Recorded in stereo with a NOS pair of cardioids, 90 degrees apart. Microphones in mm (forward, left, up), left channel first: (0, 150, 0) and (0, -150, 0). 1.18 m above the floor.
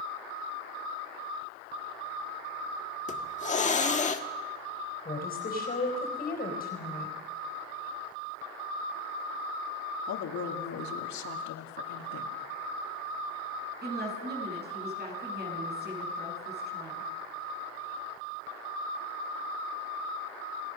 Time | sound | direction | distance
3.1 | a hiss | 25° left | 1.6 m
5.0 | a woman speaking | 25° left | 4 m
10.1 | a woman speaking | 70° left | 2.5 m
13.8 | a woman speaking | 35° right | 9.5 m